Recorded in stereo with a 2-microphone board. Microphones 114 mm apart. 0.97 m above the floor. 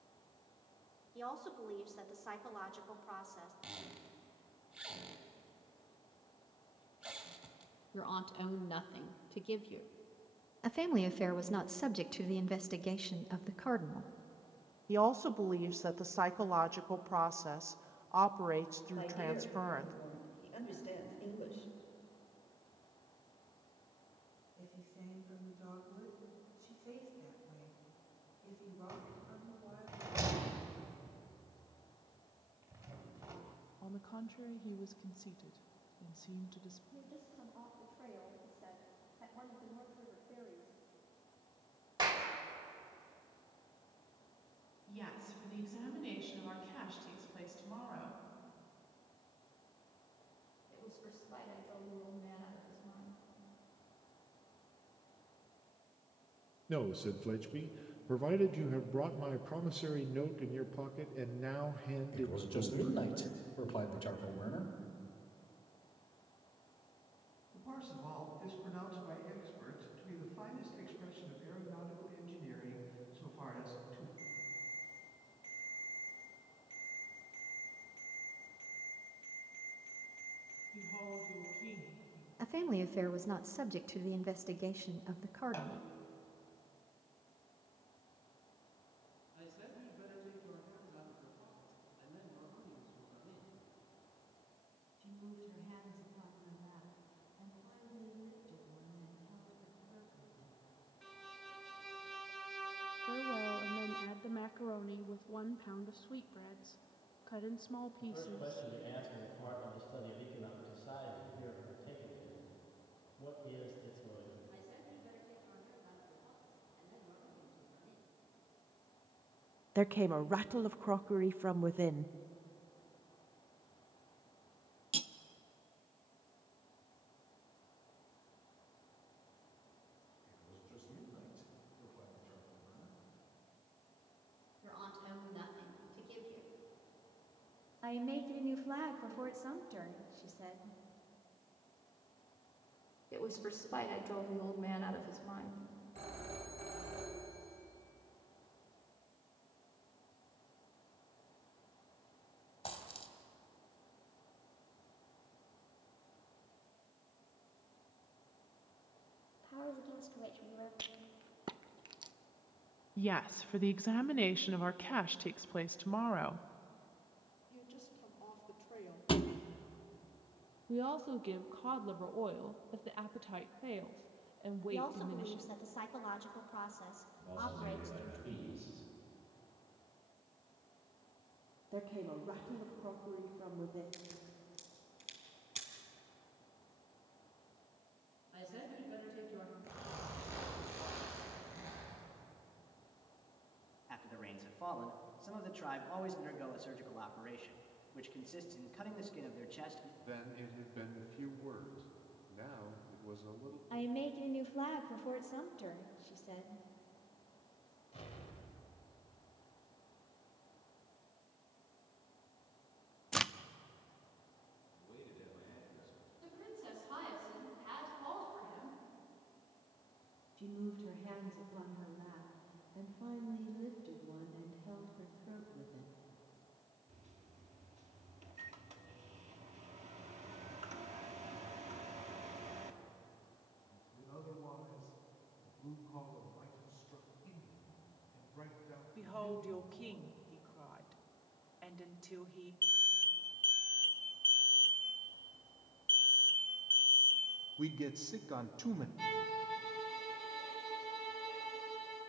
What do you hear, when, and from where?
1.1 s a woman speaking: centre (ahead or behind), 2.5 m
3.6 s a squeak: 10° right (ahead or behind), 2.5 m
7.9 s a woman speaking: 55° left (ahead or behind), 1.0 m
10.6 s a woman speaking: 5° left (ahead or behind), 0.9 m
14.9 s a woman speaking: 25° right (ahead or behind), 0.6 m
18.9 s a woman speaking: 80° left, 3.5 m
24.6 s a woman speaking: 30° right (ahead or behind), 6.5 m
28.9 s a rattle: 30° right (ahead or behind), 3 m
33.8 s a woman speaking: 40° left (ahead or behind), 0.9 m
36.9 s a woman speaking: 20° right (ahead or behind), 2.5 m
42.0 s a clap: 45° right (ahead or behind), 3 m
44.9 s a woman speaking: 5° left (ahead or behind), 8.5 m
50.7 s a woman speaking: 25° left (ahead or behind), 5.5 m
56.7 s a man speaking: 5° right (ahead or behind), 0.9 m
62.1 s a man speaking: 50° left (ahead or behind), 2 m
67.5 s a man speaking: 10° right (ahead or behind), 6.5 m
74.2 s a ringtone: 55° left (ahead or behind), 5.5 m
80.7 s a woman speaking: 80° left, 6.5 m
82.4 s a woman speaking: 25° right (ahead or behind), 0.9 m
85.5 s a snare drum: 25° left (ahead or behind), 1.6 m
89.3 s a woman speaking: 85° right, 8.5 m
95.0 s a woman speaking: 80° right, 6.5 m
101.0 s a violin: centre (ahead or behind), 0.8 m
103.1 s a woman speaking: 40° left (ahead or behind), 0.9 m
108.0 s a man speaking: 45° left (ahead or behind), 7 m
114.5 s a woman speaking: 75° right (ahead or behind), 10 m
119.8 s a woman speaking: 20° right (ahead or behind), 0.5 m
124.9 s cutlery clinking: 60° right (ahead or behind), 0.5 m
130.2 s a man speaking: 10° right (ahead or behind), 9 m
134.6 s a woman speaking: 55° right (ahead or behind), 5.5 m
137.8 s a woman speaking: 30° right (ahead or behind), 2 m
143.1 s a woman speaking: 25° left (ahead or behind), 2.5 m
145.9 s a phone ringing: 80° right, 4 m
152.6 s a dropped coin: 60° left (ahead or behind), 2.5 m
159.4 s a woman speaking: 50° left (ahead or behind), 2.5 m
160.8 s a rattle: 40° right (ahead or behind), 0.5 m
163.0 s a woman speaking: 15° left (ahead or behind), 0.6 m
167.5 s a woman speaking: 80° left, 2.5 m
169.1 s a thud: 50° left (ahead or behind), 0.6 m
170.7 s a woman speaking: 60° right (ahead or behind), 1.0 m
174.7 s a woman speaking: 60° left (ahead or behind), 1.8 m
177.2 s a man speaking: 70° right (ahead or behind), 5.5 m
181.7 s a woman speaking: 55° right (ahead or behind), 1.8 m
183.9 s a crack: 75° right (ahead or behind), 3 m
188.3 s a woman speaking: 75° right (ahead or behind), 9 m
189.6 s a zipper: 25° right (ahead or behind), 6 m
193.9 s a man speaking: 5° left (ahead or behind), 2 m
200.0 s a man speaking: 60° right (ahead or behind), 2 m
203.7 s a woman speaking: 70° left (ahead or behind), 1.9 m
207.9 s an explosion: 75° left (ahead or behind), 1.8 m
213.1 s a crack: 5° left (ahead or behind), 0.5 m
214.7 s a man speaking: 40° left (ahead or behind), 8 m
216.2 s a woman speaking: 45° right (ahead or behind), 10 m
220.4 s a woman speaking: 70° right (ahead or behind), 2 m
226.9 s a microwave: 85° right, 1.4 m
233.7 s a man speaking: 25° left (ahead or behind), 7 m
238.9 s a woman speaking: centre (ahead or behind), 1.7 m
242.6 s an alarm: 20° left (ahead or behind), 1.3 m
247.6 s a man speaking: 35° right (ahead or behind), 1.3 m
249.0 s a violin: centre (ahead or behind), 8 m